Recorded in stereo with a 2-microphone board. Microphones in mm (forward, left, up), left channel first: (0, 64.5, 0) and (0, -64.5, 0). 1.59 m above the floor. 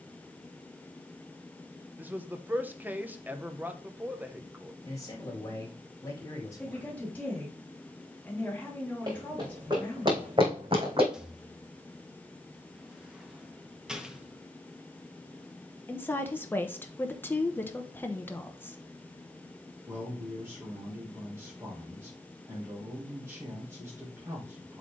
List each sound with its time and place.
2.0 s a man speaking: 15° right (ahead or behind), 1.0 m
4.8 s a man speaking: 25° left (ahead or behind), 3.5 m
6.6 s a woman speaking: 10° left (ahead or behind), 3.5 m
9.1 s running footsteps: 30° right (ahead or behind), 4.5 m; by 11.0 s 45° right (ahead or behind), 3.5 m
11.1 s a rattle: 5° right (ahead or behind), 1.0 m
15.9 s a woman speaking: 15° left (ahead or behind), 1.0 m
19.9 s a man speaking: 20° right (ahead or behind), 1.9 m